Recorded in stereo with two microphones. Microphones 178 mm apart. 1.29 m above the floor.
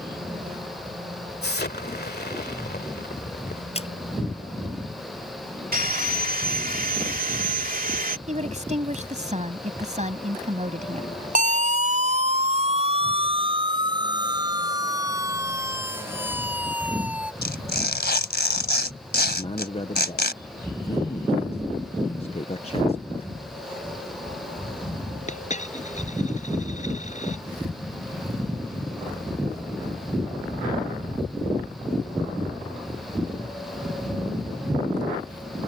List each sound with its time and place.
1.4 s an explosion: 65° left (ahead or behind)
3.8 s a splash: 35° left (ahead or behind)
5.7 s sawing: 55° right (ahead or behind)
8.3 s a woman speaking: 40° right (ahead or behind)
11.3 s a siren: 45° right (ahead or behind); by 17.3 s 5° right (ahead or behind)
17.4 s tearing paper: 70° left (ahead or behind)
19.3 s a man speaking: 35° left (ahead or behind)
25.3 s a dropped coin: 40° left (ahead or behind)